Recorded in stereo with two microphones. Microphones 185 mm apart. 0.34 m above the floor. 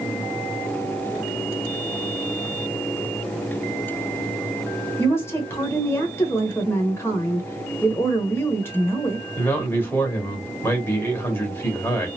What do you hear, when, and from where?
5.0 s a woman speaking: 15° left (ahead or behind), 1.0 m
9.4 s a man speaking: 15° left (ahead or behind), 1.5 m